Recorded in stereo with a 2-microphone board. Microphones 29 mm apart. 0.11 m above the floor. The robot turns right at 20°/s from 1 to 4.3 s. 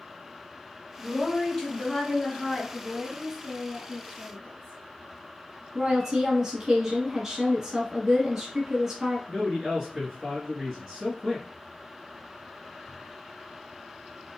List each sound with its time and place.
1.0 s a woman speaking: 55° left, 1.8 m; by 2.6 s 85° left, 1.8 m
2.7 s a woman speaking: 20° right (ahead or behind), 1.6 m; by 4.8 s 15° right (ahead or behind), 1.6 m
5.8 s a woman speaking: 15° right (ahead or behind), 1.2 m
9.3 s a man speaking: 15° right (ahead or behind), 1.6 m